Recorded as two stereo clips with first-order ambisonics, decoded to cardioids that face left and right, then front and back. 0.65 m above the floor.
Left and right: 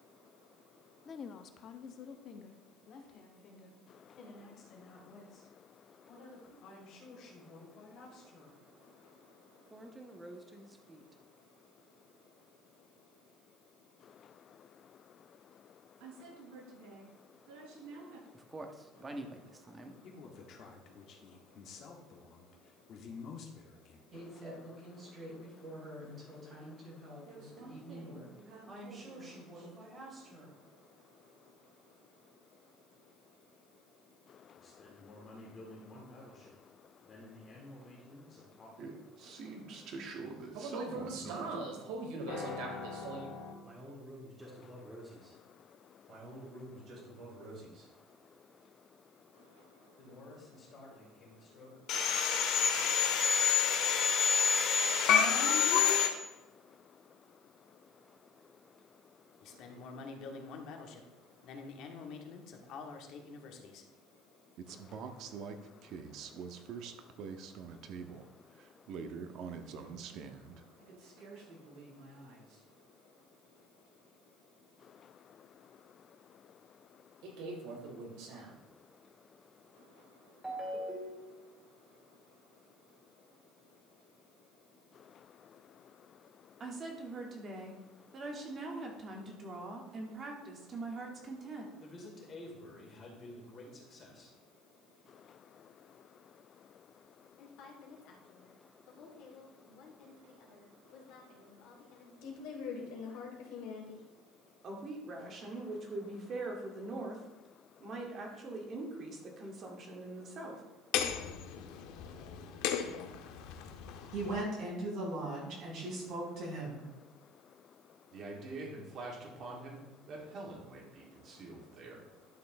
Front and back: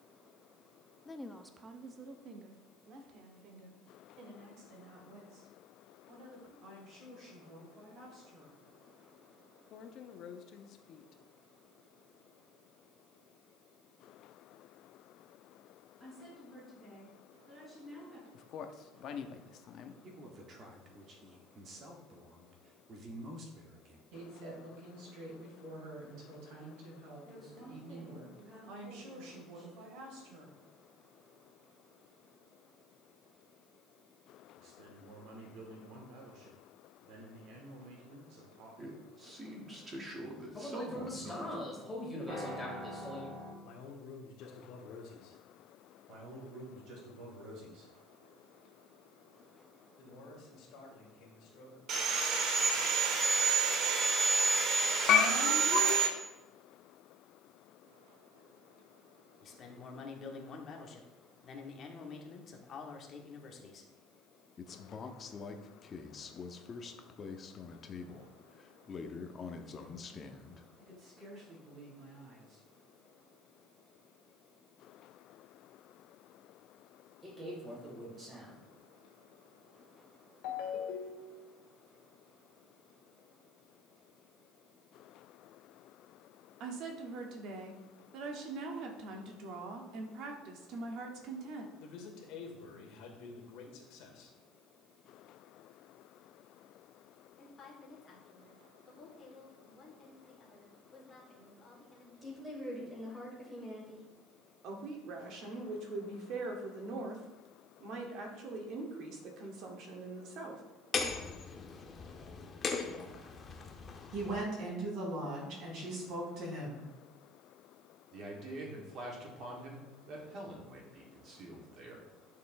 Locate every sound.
1.1 s a woman speaking: 55° left, 0.6 m; by 6.5 s 145° left, 3.5 m
6.6 s a woman speaking: 135° left, 2.5 m
9.7 s a woman speaking: 15° right, 0.8 m
16.0 s a woman speaking: 100° right, 5.5 m
18.3 s a man speaking: 20° right, 0.8 m
20.0 s a man speaking: 130° left, 1.5 m
24.1 s a woman speaking: 155° right, 5.5 m
27.2 s a woman speaking: 100° right, 1.9 m
28.7 s a woman speaking: 165° right, 3 m
34.6 s a man speaking: 155° left, 1.6 m
38.8 s a man speaking: 115° right, 1.5 m
40.5 s a man speaking: 80° right, 2.5 m
42.3 s a piano: 120° left, 2.5 m
43.6 s a man speaking: 10° right, 1.6 m
46.1 s a man speaking: 140° right, 4 m
50.0 s a man speaking: 35° left, 3 m
51.9 s sawing: 130° left, 1.1 m
55.1 s a bell: 50° left, 1.1 m
59.4 s a man speaking: 55° left, 1.4 m
64.6 s a man speaking: 60° right, 0.9 m
70.8 s a man speaking: 125° right, 5 m
77.2 s a man speaking: 105° right, 3.5 m
80.4 s a ringtone: 5° right, 1.6 m
86.6 s a woman speaking: 150° right, 1.5 m
91.8 s a man speaking: 25° left, 2 m
97.4 s a woman speaking: 70° left, 2.5 m
102.2 s a woman speaking: 95° left, 2.5 m
104.6 s a woman speaking: 145° right, 1.9 m
110.9 s hammering: 70° left, 0.8 m
114.1 s a woman speaking: 135° right, 4.5 m
118.1 s a man speaking: 135° right, 2 m